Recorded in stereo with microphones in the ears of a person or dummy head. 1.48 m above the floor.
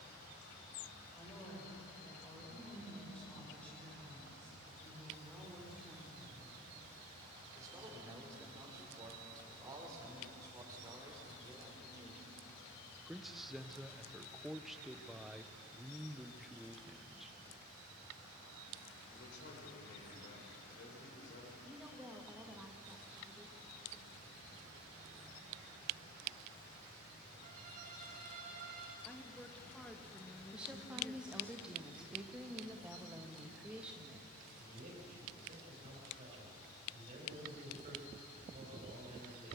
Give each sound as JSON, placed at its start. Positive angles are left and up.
{"t": 1.1, "sound": "a woman speaking", "side_deg": 15, "distance_m": 7.5}
{"t": 7.5, "sound": "a man speaking", "side_deg": -20, "distance_m": 4.5}
{"t": 13.1, "sound": "a man speaking", "side_deg": 0, "distance_m": 1.0}
{"t": 19.1, "sound": "a man speaking", "side_deg": 75, "distance_m": 6.0}
{"t": 21.6, "sound": "a woman speaking", "side_deg": 0, "distance_m": 2.0}
{"t": 27.4, "sound": "a violin", "side_deg": -50, "distance_m": 2.0}
{"t": 29.1, "sound": "a woman speaking", "side_deg": 10, "distance_m": 2.5}
{"t": 30.5, "sound": "a woman speaking", "side_deg": -5, "distance_m": 1.8}
{"t": 34.6, "sound": "a man speaking", "side_deg": -50, "distance_m": 5.5}